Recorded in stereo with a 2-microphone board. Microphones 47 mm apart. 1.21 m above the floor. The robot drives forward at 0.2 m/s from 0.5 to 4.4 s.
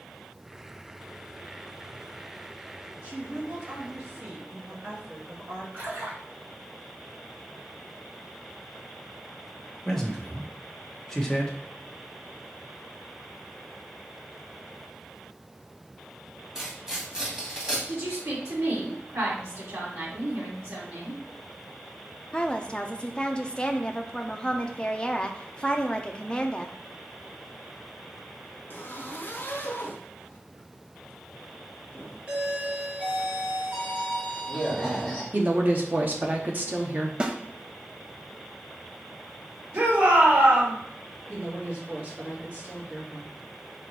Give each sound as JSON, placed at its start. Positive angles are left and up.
{"t": 3.0, "sound": "a woman speaking", "side_deg": -55, "distance_m": 2.5}
{"t": 5.7, "sound": "a splash", "side_deg": -60, "distance_m": 2.5}
{"t": 9.8, "sound": "a man speaking", "side_deg": 10, "distance_m": 1.1}
{"t": 16.6, "sound": "tearing paper", "side_deg": -10, "distance_m": 1.9}
{"t": 17.9, "sound": "a woman speaking", "side_deg": -80, "distance_m": 2.0}
{"t": 22.3, "sound": "a woman speaking", "side_deg": 20, "distance_m": 0.5}
{"t": 28.7, "sound": "a zipper", "side_deg": 45, "distance_m": 0.8}
{"t": 32.3, "sound": "a doorbell", "side_deg": -25, "distance_m": 2.0}
{"t": 35.3, "sound": "a woman speaking", "side_deg": -40, "distance_m": 0.8}
{"t": 37.2, "sound": "a snare drum", "side_deg": -25, "distance_m": 0.5}
{"t": 39.7, "sound": "a shout", "side_deg": -80, "distance_m": 2.0}
{"t": 41.3, "sound": "a woman speaking", "side_deg": -25, "distance_m": 2.5}